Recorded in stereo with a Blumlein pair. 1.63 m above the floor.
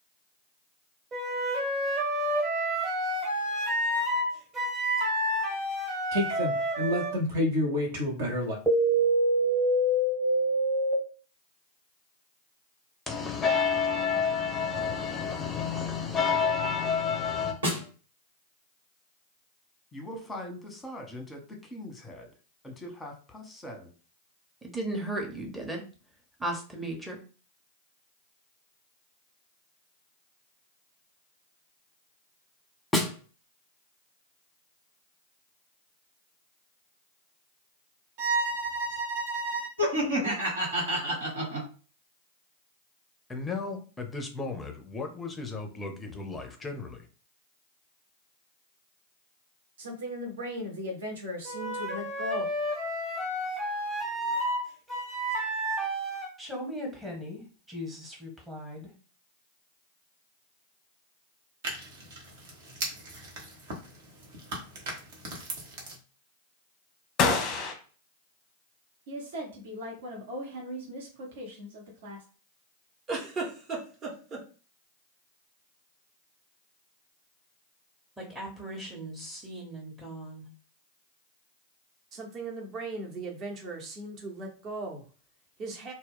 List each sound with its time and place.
1.1 s a flute: 25° right, 1.0 m
6.1 s a man speaking: 55° right, 0.8 m
8.7 s an alarm: 20° right, 1.1 m
13.1 s a bell: 15° left, 0.6 m
17.6 s a snare drum: 70° right, 1.2 m
19.9 s a man speaking: 10° left, 0.8 m
24.6 s a woman speaking: 5° right, 0.7 m
32.9 s a snare drum: 5° left, 0.9 m
38.2 s a violin: 50° right, 0.7 m
39.8 s laughter: 70° right, 1.4 m
43.3 s a man speaking: 10° left, 0.6 m
49.8 s a woman speaking: 65° right, 1.0 m
51.5 s a flute: 5° right, 1.0 m
56.4 s a woman speaking: 15° right, 1.1 m
61.6 s tearing paper: 55° right, 0.8 m
67.2 s a gunshot: 35° left, 0.6 m
69.1 s a woman speaking: 55° right, 0.8 m
73.1 s a giggle: 25° right, 0.8 m
78.2 s a woman speaking: 10° right, 0.8 m
82.1 s a woman speaking: 35° right, 0.8 m